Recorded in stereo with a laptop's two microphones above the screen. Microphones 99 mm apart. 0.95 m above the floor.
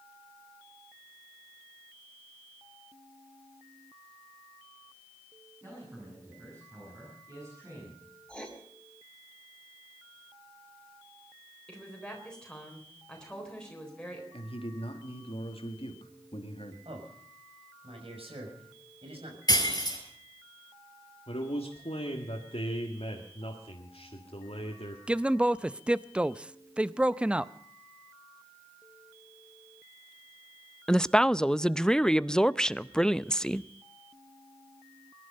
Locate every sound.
5.6 s a man speaking: 30° right (ahead or behind), 8.5 m
8.3 s writing: 10° left (ahead or behind), 5.5 m
11.7 s a woman speaking: 10° left (ahead or behind), 3.5 m
14.3 s a man speaking: 70° left (ahead or behind), 2 m
16.9 s a man speaking: 70° right (ahead or behind), 6 m
19.5 s breaking glass: 45° left (ahead or behind), 3 m
21.3 s a man speaking: 80° left, 1.8 m
25.1 s a man speaking: 10° right (ahead or behind), 0.6 m
30.9 s a woman speaking: 5° left (ahead or behind), 0.5 m